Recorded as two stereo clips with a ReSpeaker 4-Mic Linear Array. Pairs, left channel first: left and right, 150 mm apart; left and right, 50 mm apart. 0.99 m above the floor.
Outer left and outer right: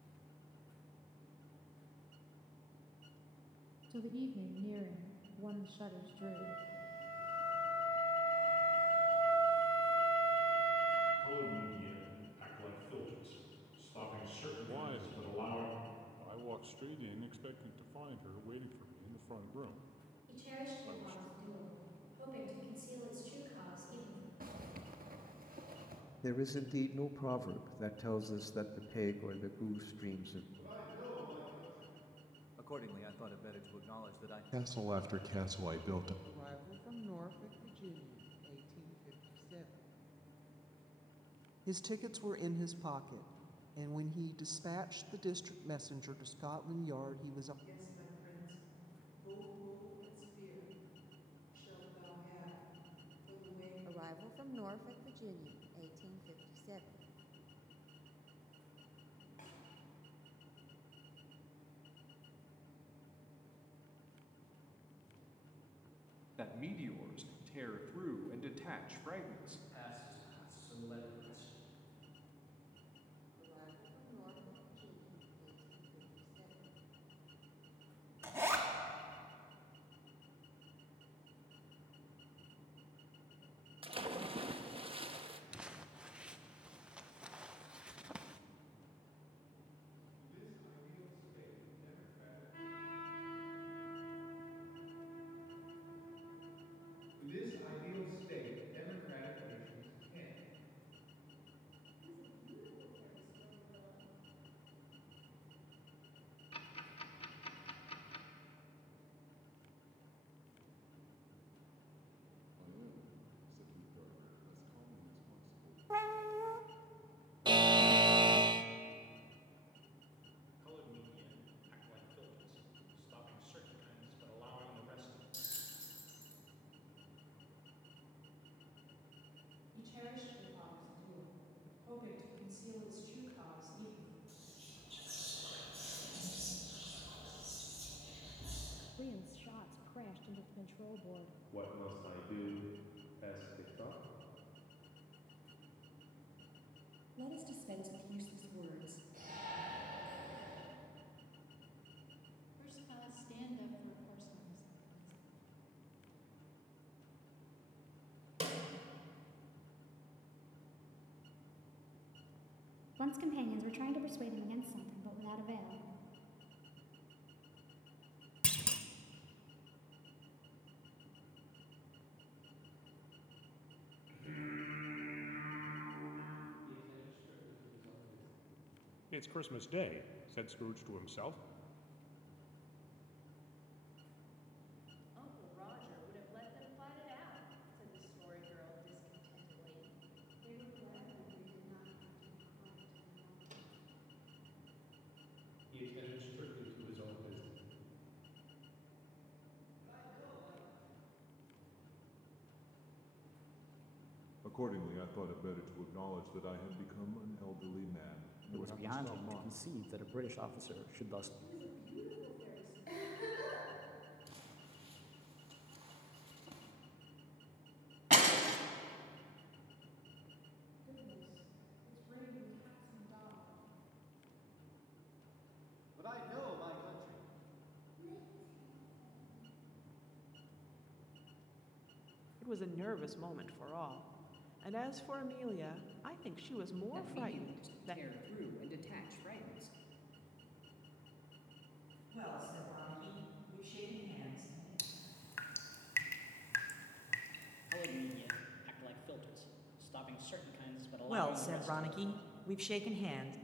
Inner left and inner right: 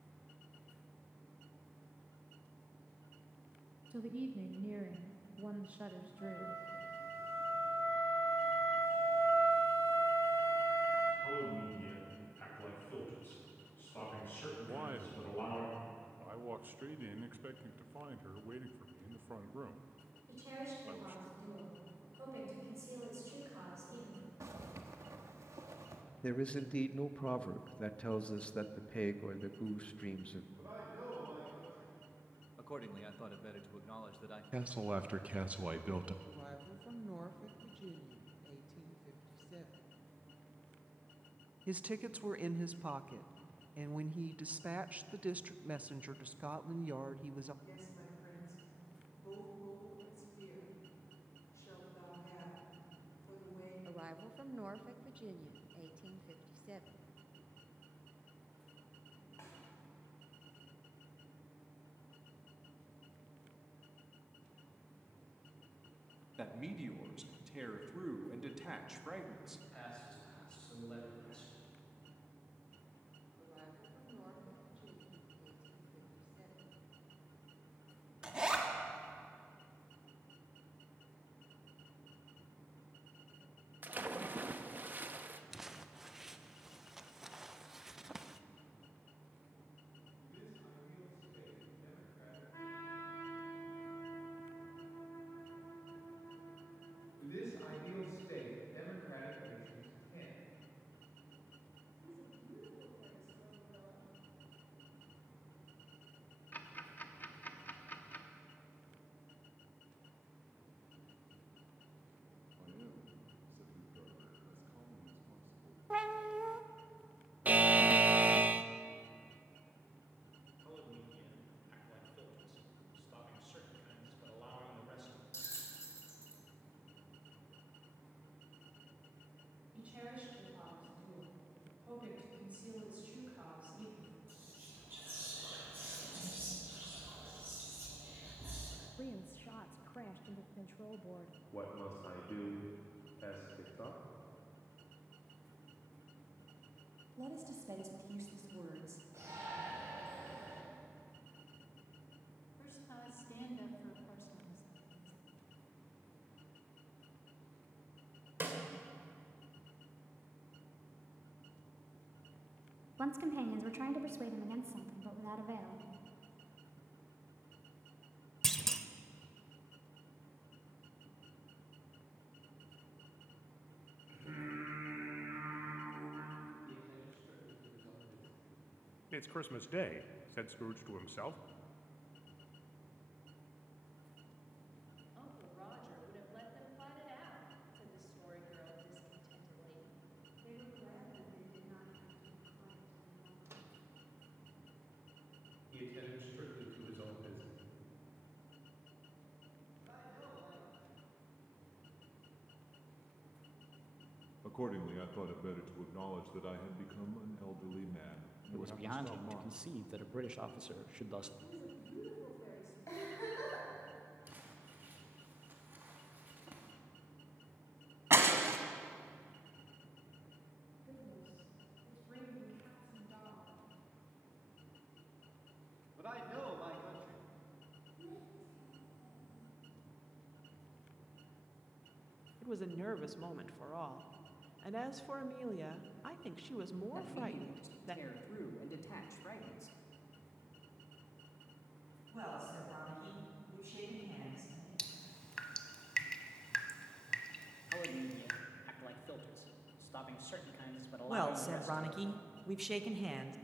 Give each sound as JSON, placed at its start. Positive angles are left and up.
{"t": 3.9, "sound": "a woman speaking", "side_deg": -30, "distance_m": 0.8}
{"t": 6.2, "sound": "a flute", "side_deg": 75, "distance_m": 7.0}
{"t": 11.2, "sound": "a man speaking", "side_deg": 45, "distance_m": 7.0}
{"t": 14.6, "sound": "a man speaking", "side_deg": -40, "distance_m": 0.8}
{"t": 20.3, "sound": "a woman speaking", "side_deg": -70, "distance_m": 5.5}
{"t": 24.4, "sound": "a zipper", "side_deg": -75, "distance_m": 1.2}
{"t": 26.2, "sound": "a man speaking", "side_deg": 20, "distance_m": 0.6}
{"t": 30.6, "sound": "a man speaking", "side_deg": -75, "distance_m": 4.5}
{"t": 32.6, "sound": "a man speaking", "side_deg": 20, "distance_m": 0.8}
{"t": 34.5, "sound": "a man speaking", "side_deg": -25, "distance_m": 0.6}
{"t": 36.2, "sound": "a woman speaking", "side_deg": -5, "distance_m": 0.8}
{"t": 41.7, "sound": "a woman speaking", "side_deg": -30, "distance_m": 0.5}
{"t": 47.6, "sound": "a woman speaking", "side_deg": 75, "distance_m": 4.5}
{"t": 53.9, "sound": "a woman speaking", "side_deg": -25, "distance_m": 0.7}
{"t": 59.4, "sound": "a snare drum", "side_deg": 65, "distance_m": 4.0}
{"t": 66.4, "sound": "a man speaking", "side_deg": -10, "distance_m": 1.3}
{"t": 69.4, "sound": "a man speaking", "side_deg": 20, "distance_m": 5.5}
{"t": 73.4, "sound": "a woman speaking", "side_deg": -25, "distance_m": 3.5}
{"t": 78.2, "sound": "a zipper", "side_deg": -15, "distance_m": 1.6}
{"t": 83.8, "sound": "a splash", "side_deg": -40, "distance_m": 0.7}
{"t": 85.5, "sound": "crumpling", "side_deg": -5, "distance_m": 0.6}
{"t": 90.2, "sound": "a man speaking", "side_deg": 60, "distance_m": 6.0}
{"t": 92.5, "sound": "a trumpet", "side_deg": 85, "distance_m": 2.5}
{"t": 97.2, "sound": "a man speaking", "side_deg": 80, "distance_m": 5.5}
{"t": 102.0, "sound": "a woman speaking", "side_deg": -70, "distance_m": 4.5}
{"t": 106.5, "sound": "ticking", "side_deg": 40, "distance_m": 1.0}
{"t": 112.6, "sound": "a man speaking", "side_deg": -45, "distance_m": 1.6}
{"t": 115.9, "sound": "a cat meowing", "side_deg": -20, "distance_m": 0.8}
{"t": 117.5, "sound": "a buzzer", "side_deg": -30, "distance_m": 0.5}
{"t": 120.6, "sound": "a man speaking", "side_deg": -5, "distance_m": 3.5}
{"t": 125.3, "sound": "a bell", "side_deg": 65, "distance_m": 3.0}
{"t": 129.7, "sound": "a woman speaking", "side_deg": -25, "distance_m": 5.5}
{"t": 134.3, "sound": "whispering", "side_deg": -40, "distance_m": 7.5}
{"t": 139.0, "sound": "a woman speaking", "side_deg": 45, "distance_m": 0.5}
{"t": 141.5, "sound": "a man speaking", "side_deg": 60, "distance_m": 1.7}
{"t": 147.2, "sound": "a woman speaking", "side_deg": -75, "distance_m": 1.6}
{"t": 149.1, "sound": "a shout", "side_deg": -70, "distance_m": 6.0}
{"t": 152.6, "sound": "a woman speaking", "side_deg": 55, "distance_m": 2.0}
{"t": 158.4, "sound": "a snare drum", "side_deg": -45, "distance_m": 1.8}
{"t": 163.0, "sound": "a woman speaking", "side_deg": -55, "distance_m": 1.2}
{"t": 168.4, "sound": "a clunk", "side_deg": 10, "distance_m": 0.7}
{"t": 174.1, "sound": "singing", "side_deg": -85, "distance_m": 2.5}
{"t": 176.6, "sound": "a man speaking", "side_deg": -50, "distance_m": 2.5}
{"t": 179.1, "sound": "a man speaking", "side_deg": 45, "distance_m": 0.6}
{"t": 185.2, "sound": "a woman speaking", "side_deg": -5, "distance_m": 2.5}
{"t": 190.4, "sound": "a woman speaking", "side_deg": -35, "distance_m": 3.5}
{"t": 193.4, "sound": "a microwave", "side_deg": -60, "distance_m": 1.0}
{"t": 195.7, "sound": "a man speaking", "side_deg": -45, "distance_m": 4.5}
{"t": 199.8, "sound": "a man speaking", "side_deg": -80, "distance_m": 7.5}
{"t": 204.4, "sound": "a man speaking", "side_deg": 25, "distance_m": 0.7}
{"t": 208.5, "sound": "a man speaking", "side_deg": -20, "distance_m": 0.7}
{"t": 211.4, "sound": "a woman speaking", "side_deg": 80, "distance_m": 3.5}
{"t": 212.9, "sound": "a giggle", "side_deg": 80, "distance_m": 5.5}
{"t": 214.2, "sound": "crumpling", "side_deg": -40, "distance_m": 1.8}
{"t": 218.1, "sound": "breaking glass", "side_deg": -55, "distance_m": 1.3}
{"t": 220.8, "sound": "a woman speaking", "side_deg": -30, "distance_m": 4.5}
{"t": 226.0, "sound": "a man speaking", "side_deg": -30, "distance_m": 2.5}
{"t": 228.0, "sound": "a child speaking", "side_deg": -85, "distance_m": 6.0}
{"t": 232.4, "sound": "a woman speaking", "side_deg": 0, "distance_m": 0.7}
{"t": 236.9, "sound": "a man speaking", "side_deg": 80, "distance_m": 1.5}
{"t": 242.1, "sound": "a man speaking", "side_deg": -60, "distance_m": 7.5}
{"t": 244.8, "sound": "dripping", "side_deg": 15, "distance_m": 0.9}
{"t": 247.7, "sound": "a man speaking", "side_deg": 60, "distance_m": 1.5}
{"t": 251.1, "sound": "a man speaking", "side_deg": -5, "distance_m": 0.8}